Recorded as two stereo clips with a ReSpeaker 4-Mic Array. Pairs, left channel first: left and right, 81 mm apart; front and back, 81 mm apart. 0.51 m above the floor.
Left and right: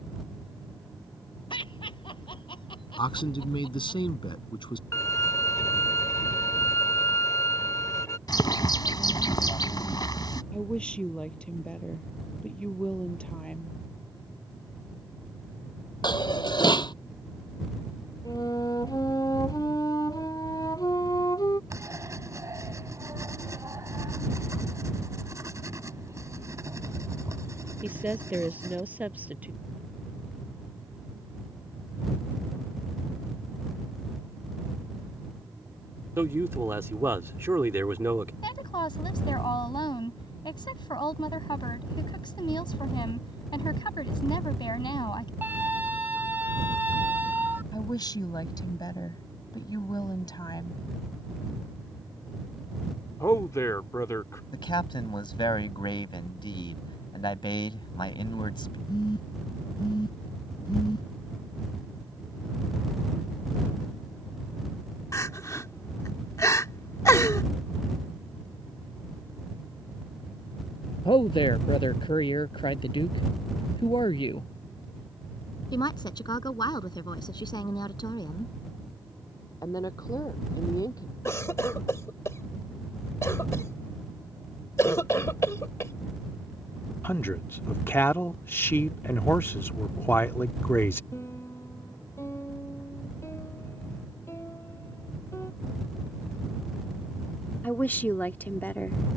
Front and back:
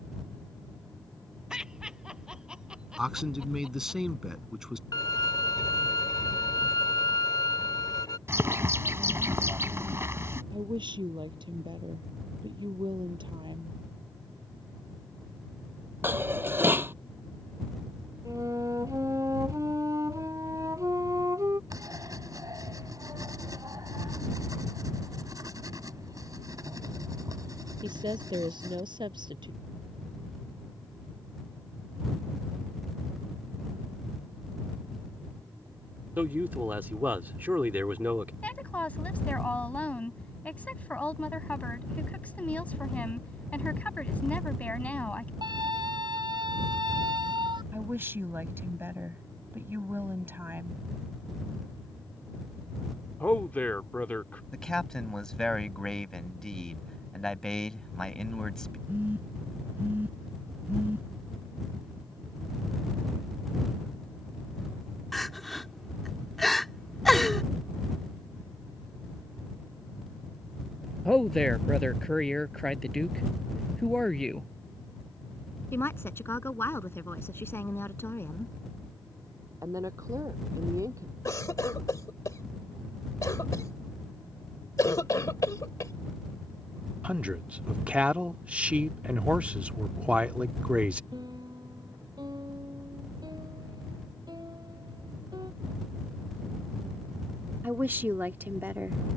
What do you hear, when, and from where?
1.5 s laughter: 100° left
3.0 s a man speaking: 95° left
4.9 s a violin: 35° left
8.3 s a bird: 125° left
10.5 s a woman speaking: 170° left
16.0 s dishes clattering: 120° left
18.2 s a flute: 130° left
21.7 s writing: 140° right
27.8 s a woman speaking: 160° right
36.2 s a man speaking: 125° right
38.4 s a woman speaking: 70° left
45.4 s a flute: 155° right
47.7 s a woman speaking: 120° left
53.2 s a man speaking: 60° left
54.5 s a man speaking: 85° left
58.9 s a phone buzzing: 115° left
65.1 s crying: 90° left
71.0 s a man speaking: 85° left
75.7 s a woman speaking: 60° left
79.6 s a woman speaking: 135° left
81.2 s a cough: 40° left
87.0 s a man speaking: 120° left
91.1 s a piano: 145° left
97.6 s a woman speaking: 140° left